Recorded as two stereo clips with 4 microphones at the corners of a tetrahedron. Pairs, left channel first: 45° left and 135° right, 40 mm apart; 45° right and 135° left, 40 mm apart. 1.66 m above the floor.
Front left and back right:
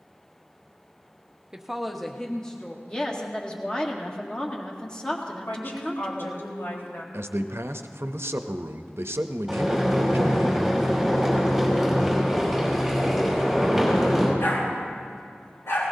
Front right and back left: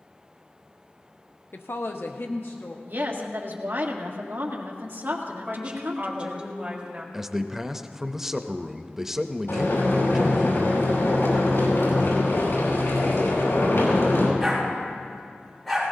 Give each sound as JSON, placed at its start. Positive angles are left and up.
{"t": 1.5, "sound": "a woman speaking", "azimuth_deg": -65, "distance_m": 0.9}
{"t": 2.9, "sound": "a woman speaking", "azimuth_deg": 115, "distance_m": 1.9}
{"t": 5.4, "sound": "a woman speaking", "azimuth_deg": 70, "distance_m": 4.0}
{"t": 7.1, "sound": "a man speaking", "azimuth_deg": -145, "distance_m": 0.6}
{"t": 9.5, "sound": "boiling", "azimuth_deg": -45, "distance_m": 5.5}
{"t": 14.4, "sound": "a dog barking", "azimuth_deg": 40, "distance_m": 6.0}